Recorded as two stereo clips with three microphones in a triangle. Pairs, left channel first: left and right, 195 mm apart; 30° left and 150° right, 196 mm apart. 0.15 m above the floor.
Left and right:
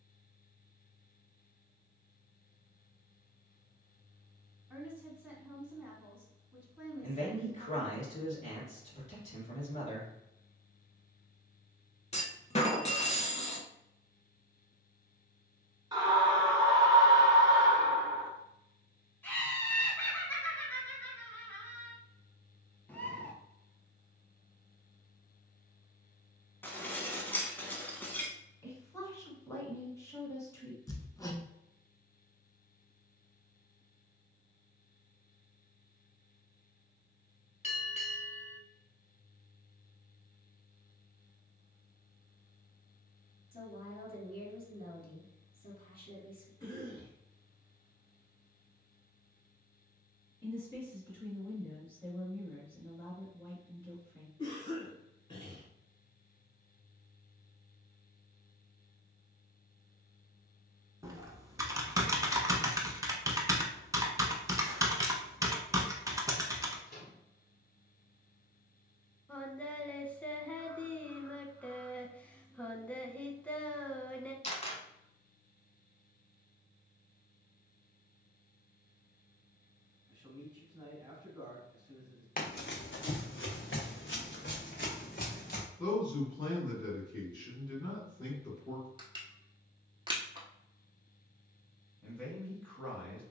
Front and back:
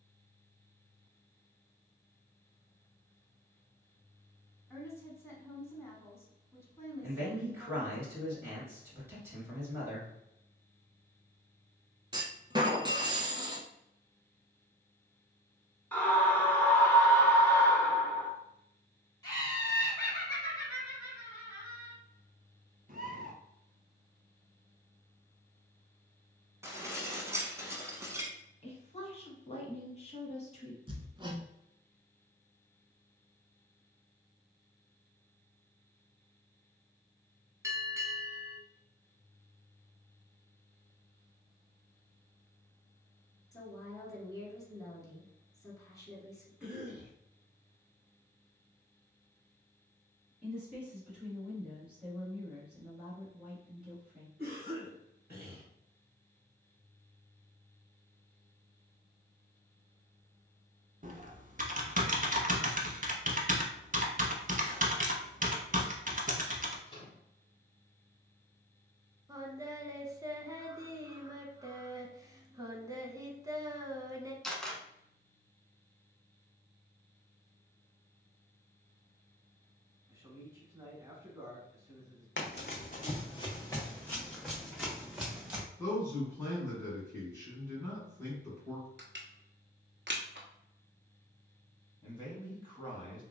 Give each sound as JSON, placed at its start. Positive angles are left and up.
{"t": 4.7, "sound": "a woman speaking", "azimuth_deg": -25, "distance_m": 1.0}
{"t": 7.0, "sound": "a man speaking", "azimuth_deg": 135, "distance_m": 1.9}
{"t": 12.1, "sound": "a clunk", "azimuth_deg": 145, "distance_m": 0.7}
{"t": 15.9, "sound": "a scream", "azimuth_deg": -45, "distance_m": 1.2}
{"t": 19.2, "sound": "laughter", "azimuth_deg": 30, "distance_m": 1.1}
{"t": 22.9, "sound": "a bird", "azimuth_deg": 170, "distance_m": 0.6}
{"t": 26.6, "sound": "dishes clattering", "azimuth_deg": 155, "distance_m": 0.7}
{"t": 28.6, "sound": "a woman speaking", "azimuth_deg": 30, "distance_m": 1.2}
{"t": 30.9, "sound": "hammering", "azimuth_deg": 160, "distance_m": 0.7}
{"t": 37.6, "sound": "a bell", "azimuth_deg": 140, "distance_m": 0.9}
{"t": 43.5, "sound": "a woman speaking", "azimuth_deg": 95, "distance_m": 1.4}
{"t": 46.6, "sound": "a cough", "azimuth_deg": 130, "distance_m": 1.8}
{"t": 50.4, "sound": "a woman speaking", "azimuth_deg": 130, "distance_m": 1.8}
{"t": 54.4, "sound": "a cough", "azimuth_deg": 60, "distance_m": 1.4}
{"t": 61.0, "sound": "typing on a keyboard", "azimuth_deg": -155, "distance_m": 0.7}
{"t": 66.9, "sound": "a microwave", "azimuth_deg": 85, "distance_m": 1.9}
{"t": 69.3, "sound": "singing", "azimuth_deg": 165, "distance_m": 0.5}
{"t": 74.4, "sound": "a camera shutter", "azimuth_deg": 115, "distance_m": 0.8}
{"t": 80.1, "sound": "a man speaking", "azimuth_deg": -100, "distance_m": 1.2}
{"t": 82.4, "sound": "running footsteps", "azimuth_deg": 50, "distance_m": 0.7}
{"t": 85.8, "sound": "a man speaking", "azimuth_deg": 80, "distance_m": 1.7}
{"t": 89.0, "sound": "crushing", "azimuth_deg": -155, "distance_m": 0.9}
{"t": 92.0, "sound": "a man speaking", "azimuth_deg": 15, "distance_m": 1.5}